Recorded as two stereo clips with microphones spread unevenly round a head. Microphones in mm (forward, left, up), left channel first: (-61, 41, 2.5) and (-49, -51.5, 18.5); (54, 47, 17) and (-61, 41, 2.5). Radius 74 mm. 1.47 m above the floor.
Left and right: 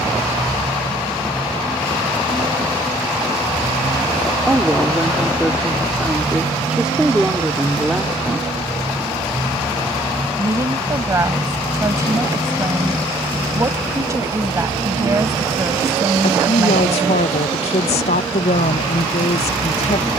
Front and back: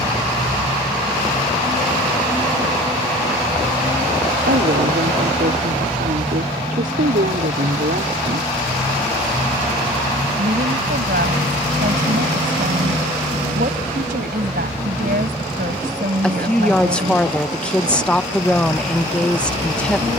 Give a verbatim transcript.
Oh well, went on Bertrand silently. She stayed longer than the last time. Moving the grass, Sentinel exclaimed, "What creature is that who dares approach so near?" A few yards farther, the kids stopped the roan and gazed intently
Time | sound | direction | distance
4.5 | a woman speaking | 160° right | ?
10.4 | a woman speaking | 140° right | ?
16.2 | a woman speaking | 85° left | ?